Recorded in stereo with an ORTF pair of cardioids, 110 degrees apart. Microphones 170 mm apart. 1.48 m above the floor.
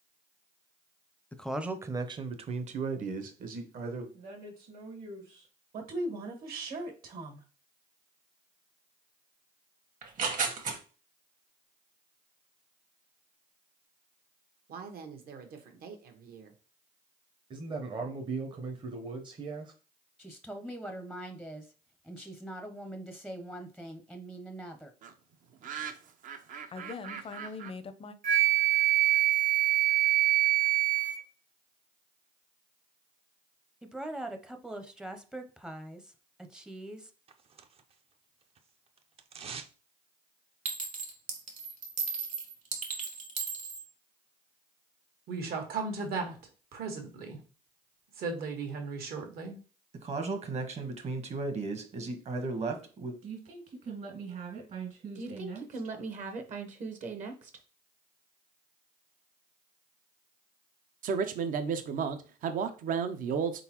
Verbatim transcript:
The causal connection between two ideas is e- either. Then it's no use. What do we want of a shirt, Tom? Why then is there a different date every year? Isn't that an automobile coming through the woods, he asked? She's told me what her mind is, and she's not a woman to say one thing and mean another. I then finally made up my... He brought out a couple of Strasbourg pies, a cheese, "We shall come to that presently," said Lady Henry shortly. The causal connection between two ideas is e- either left with... Do you think you can let me have it by Tuesday next? Do you think next? you can let me have it by Tuesday next? Sir Richmond and Miss Grammont had walked round the old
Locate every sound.
1.3 s a man speaking: 10° left, 0.6 m; by 4.0 s 60° right, 1.5 m
4.1 s a woman speaking: 55° right, 1.5 m
5.7 s a woman speaking: 60° right, 1.8 m
10.0 s tearing paper: 50° right, 1.4 m
14.7 s a woman speaking: 65° right, 1.2 m
17.5 s a man speaking: 30° right, 0.8 m
20.2 s a woman speaking: straight ahead, 0.6 m
25.0 s a bird: 55° right, 0.6 m
26.7 s a woman speaking: 35° left, 0.6 m
28.2 s a flute: 50° right, 0.7 m
33.8 s a woman speaking: 5° right, 0.6 m
37.3 s tearing paper: 35° right, 0.6 m
40.6 s a clink: 45° right, 1.6 m
45.3 s a woman speaking: 65° right, 1.5 m
49.9 s a man speaking: 40° right, 1.2 m
53.2 s a woman speaking: 50° right, 1.9 m
55.1 s a woman speaking: 50° right, 1.0 m
61.0 s a man speaking: 55° right, 0.6 m